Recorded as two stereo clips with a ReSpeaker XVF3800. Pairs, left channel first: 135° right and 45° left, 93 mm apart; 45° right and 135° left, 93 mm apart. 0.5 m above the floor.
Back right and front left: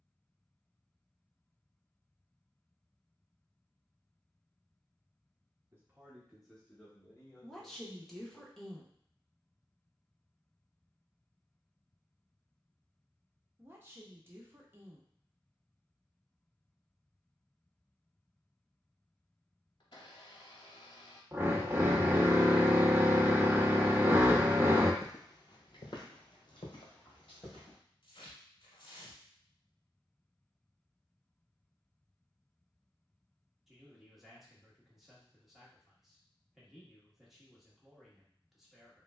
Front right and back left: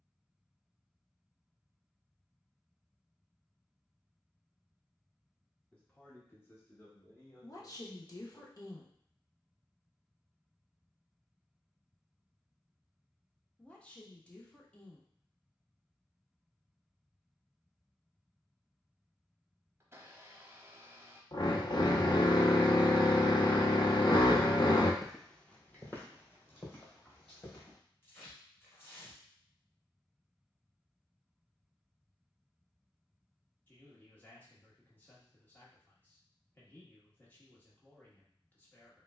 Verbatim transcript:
This party consisted of many young What should men. he do for Amy? What should he do for Amy? She knew that he was asking her to consent to the sacrifice, and he knew that she was imploring him to spare her.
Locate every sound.
5.7 s a man speaking: 20° left, 1.0 m; by 8.4 s 105° right, 1.9 m
7.4 s a woman speaking: 50° right, 0.8 m
13.6 s a woman speaking: 20° left, 0.7 m
19.8 s a blender: 160° right, 0.7 m
21.3 s a drill: 15° right, 0.6 m
25.0 s footsteps: 140° right, 0.5 m; by 27.8 s 105° right, 2.5 m
28.0 s tearing paper: 110° right, 1.4 m
33.7 s a man speaking: 40° right, 1.0 m